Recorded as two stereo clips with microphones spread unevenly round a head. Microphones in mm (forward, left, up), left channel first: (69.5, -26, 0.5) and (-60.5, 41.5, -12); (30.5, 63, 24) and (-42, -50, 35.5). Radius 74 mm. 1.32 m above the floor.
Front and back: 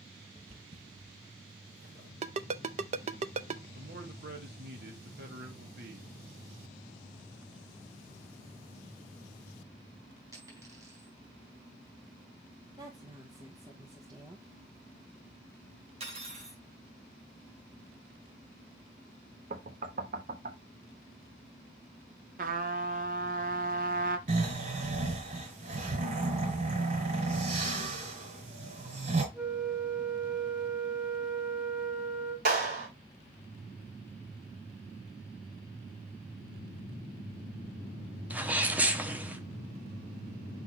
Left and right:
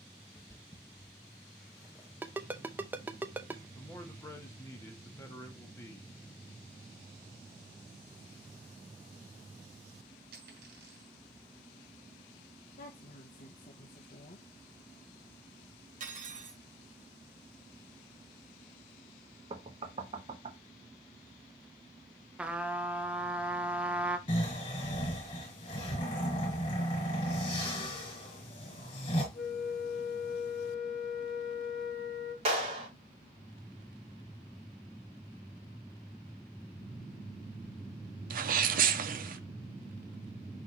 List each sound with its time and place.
0.3 s footsteps: 115° left, 1.7 m; by 2.1 s 155° left, 2.5 m
2.2 s a ringtone: 170° left, 0.6 m
3.8 s a man speaking: 130° left, 2 m
10.3 s a dropped coin: 135° right, 3.5 m
12.8 s a woman speaking: 85° left, 1.0 m
16.0 s cutlery clinking: 155° right, 3.5 m
19.5 s knocking: 170° right, 1.0 m
22.4 s a trumpet: 155° left, 0.9 m
24.3 s snoring: 115° left, 3.5 m
29.3 s a flute: 65° left, 1.8 m
32.5 s a clap: 170° right, 5 m
38.3 s a sneeze: 130° right, 1.1 m